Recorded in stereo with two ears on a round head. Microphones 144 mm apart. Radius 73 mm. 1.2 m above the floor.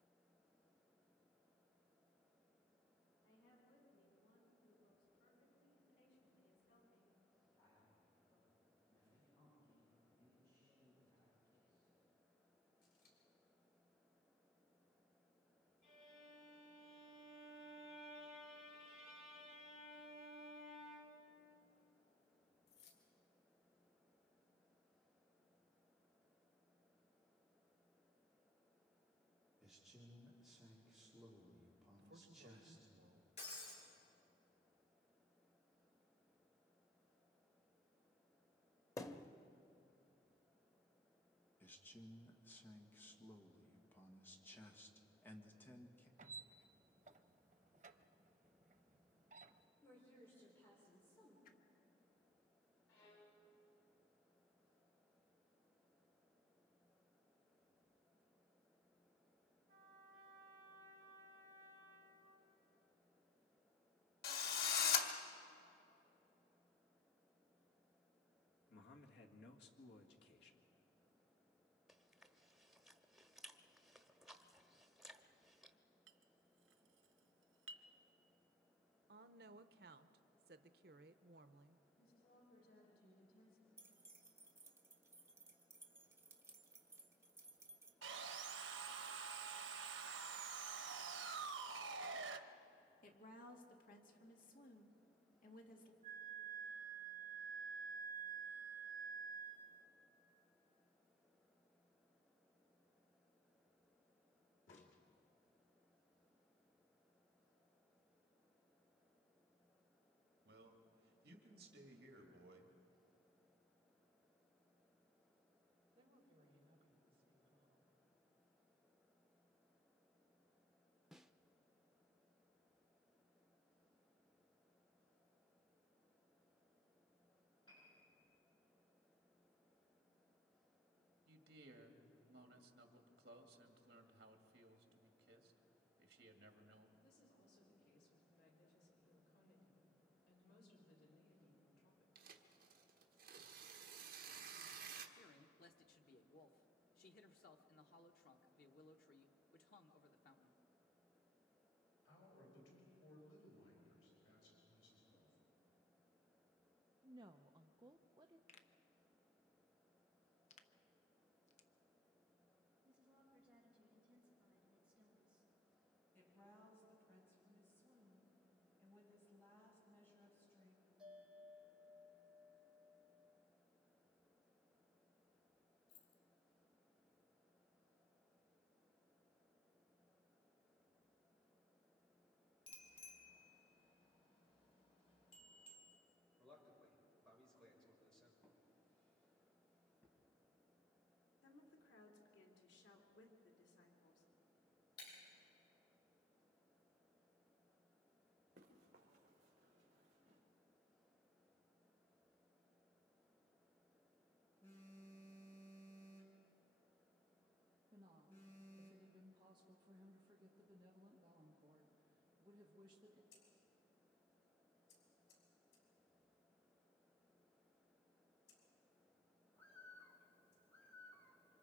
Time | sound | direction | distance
3.2 | a woman speaking | 85° left | 9.5 m
7.4 | a man speaking | 25° left (ahead or behind) | 7.5 m
12.8 | scissors | 60° left (ahead or behind) | 5.5 m
15.8 | a violin | 55° left (ahead or behind) | 7 m
22.7 | keys jangling | 65° left (ahead or behind) | 4.5 m
29.6 | a man speaking | centre (ahead or behind) | 2.5 m
32.0 | a man speaking | 70° right (ahead or behind) | 1.6 m
33.4 | breaking glass | 40° left (ahead or behind) | 8.5 m
39.0 | a thud | 20° left (ahead or behind) | 0.9 m
41.6 | a man speaking | 15° left (ahead or behind) | 1.8 m
46.2 | a squeak | 45° right (ahead or behind) | 0.7 m
49.8 | a woman speaking | 15° left (ahead or behind) | 3.5 m
51.5 | a whoosh | 55° left (ahead or behind) | 1.2 m
52.9 | a violin | 85° left | 6 m
59.7 | a trumpet | 40° right (ahead or behind) | 5 m
64.2 | a drill | 60° left (ahead or behind) | 1.8 m
68.7 | a man speaking | 75° left (ahead or behind) | 1.9 m
71.9 | chewing | centre (ahead or behind) | 0.9 m
76.1 | a clink | 80° right | 1.0 m
79.1 | a woman speaking | 60° right (ahead or behind) | 0.6 m
82.0 | a woman speaking | 60° left (ahead or behind) | 9.5 m
83.8 | keys jangling | 15° right (ahead or behind) | 1.3 m
88.0 | sawing | 90° right | 1.1 m
93.0 | a woman speaking | 55° left (ahead or behind) | 2 m
96.0 | a flute | 45° right (ahead or behind) | 3.5 m
104.7 | a crack | 80° left | 2.5 m
110.5 | a man speaking | 70° right (ahead or behind) | 2 m
116.0 | a woman speaking | 35° right (ahead or behind) | 5.5 m
121.1 | a snare drum | 5° right (ahead or behind) | 0.5 m
127.7 | a piano | 30° left (ahead or behind) | 10 m
131.3 | a man speaking | 65° right (ahead or behind) | 2 m
137.0 | a woman speaking | 70° left (ahead or behind) | 4.5 m
142.2 | tearing paper | 60° right (ahead or behind) | 1.5 m
145.2 | a man speaking | 55° left (ahead or behind) | 1.0 m
152.1 | a man speaking | 90° left | 5 m
157.0 | a woman speaking | 25° right (ahead or behind) | 0.6 m
158.5 | a pop | 45° left (ahead or behind) | 1.0 m
162.8 | a woman speaking | 5° right (ahead or behind) | 6 m
166.1 | a woman speaking | 15° left (ahead or behind) | 8.5 m
171.0 | a bell | 5° right (ahead or behind) | 7 m
175.9 | keys jangling | 60° left (ahead or behind) | 4 m
182.7 | a bicycle bell | 35° left (ahead or behind) | 3 m
186.4 | a man speaking | 5° left (ahead or behind) | 6 m
188.4 | a drawer | 10° left (ahead or behind) | 3.5 m
191.4 | a woman speaking | 75° left (ahead or behind) | 3.5 m
195.0 | breaking glass | 70° left (ahead or behind) | 8.5 m
198.6 | running footsteps | 50° right (ahead or behind) | 4 m
204.6 | a phone buzzing | 15° left (ahead or behind) | 4.5 m
207.9 | a woman speaking | 30° right (ahead or behind) | 1.6 m
213.3 | scissors | 85° left | 6 m
219.5 | a bird | 15° left (ahead or behind) | 2.5 m